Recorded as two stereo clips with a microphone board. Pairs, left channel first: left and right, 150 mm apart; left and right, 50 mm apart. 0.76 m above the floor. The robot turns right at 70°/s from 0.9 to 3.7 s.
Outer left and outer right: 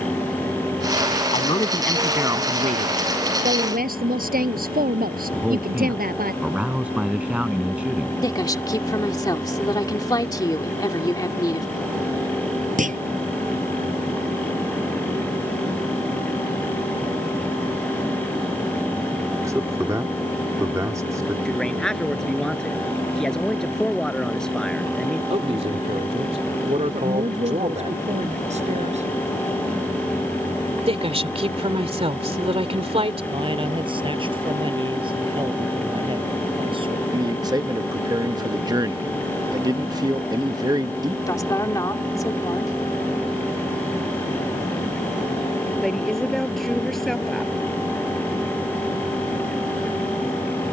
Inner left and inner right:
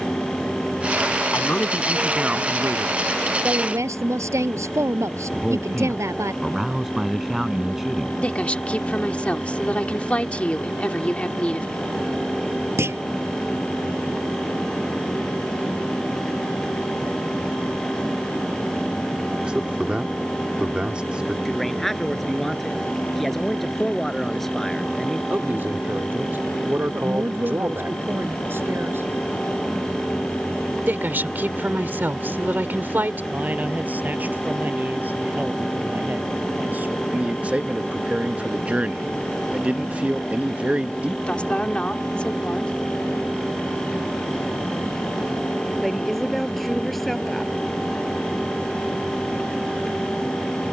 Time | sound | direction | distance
1.3 | a man speaking | 135° left | ?
3.4 | a woman speaking | 70° right (ahead or behind) | ?
5.3 | a man speaking | 10° right (ahead or behind) | ?
8.2 | a woman speaking | 25° left (ahead or behind) | ?
12.8 | a clunk | 65° right (ahead or behind) | ?
19.4 | a man speaking | 20° right (ahead or behind) | ?
21.4 | a man speaking | 5° left (ahead or behind) | ?
25.3 | a man speaking | 45° right (ahead or behind) | ?
26.9 | a woman speaking | 50° right (ahead or behind) | ?
30.9 | a woman speaking | 45° right (ahead or behind) | ?
33.3 | a man speaking | 35° right (ahead or behind) | ?
37.1 | a man speaking | 25° right (ahead or behind) | ?
41.3 | a woman speaking | 25° left (ahead or behind) | ?
45.8 | a woman speaking | centre (ahead or behind) | ?